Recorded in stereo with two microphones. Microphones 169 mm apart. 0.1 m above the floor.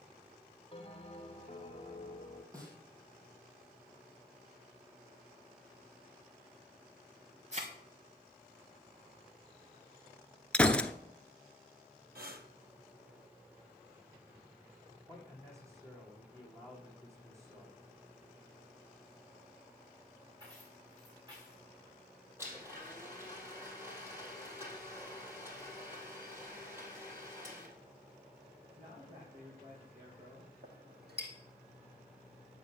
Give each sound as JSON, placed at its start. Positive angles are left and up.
{"t": 0.7, "sound": "a bell", "side_deg": 30, "distance_m": 1.7}
{"t": 2.5, "sound": "a snare drum", "side_deg": -20, "distance_m": 3.5}
{"t": 7.5, "sound": "a thud", "side_deg": -40, "distance_m": 3.0}
{"t": 10.5, "sound": "a gunshot", "side_deg": 5, "distance_m": 0.7}
{"t": 12.2, "sound": "breathing", "side_deg": -65, "distance_m": 1.2}
{"t": 15.1, "sound": "a man speaking", "side_deg": -15, "distance_m": 5.5}
{"t": 20.4, "sound": "keys jangling", "side_deg": -25, "distance_m": 7.5}
{"t": 22.4, "sound": "a blender", "side_deg": -15, "distance_m": 4.0}
{"t": 28.8, "sound": "a man speaking", "side_deg": -50, "distance_m": 3.5}
{"t": 30.6, "sound": "a clink", "side_deg": -75, "distance_m": 2.5}